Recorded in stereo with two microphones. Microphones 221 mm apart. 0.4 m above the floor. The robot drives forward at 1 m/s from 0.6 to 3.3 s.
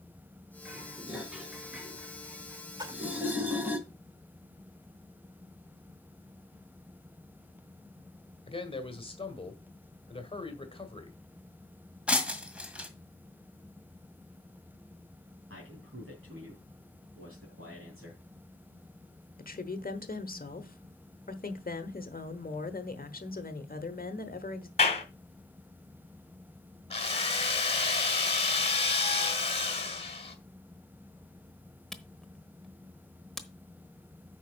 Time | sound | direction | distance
0.7 | dishes clattering | 5° right (ahead or behind) | 4.5 m
2.8 | a splash | 15° right (ahead or behind) | 1.6 m
8.5 | a man speaking | 25° left (ahead or behind) | 1.7 m
12.1 | breaking glass | 5° right (ahead or behind) | 1.6 m
15.5 | a man speaking | 65° right (ahead or behind) | 3 m
19.4 | a woman speaking | 40° left (ahead or behind) | 1.1 m
24.8 | a clap | 30° left (ahead or behind) | 2.0 m
26.9 | a drill | 25° left (ahead or behind) | 1.6 m
31.9 | a camera shutter | centre (ahead or behind) | 1.0 m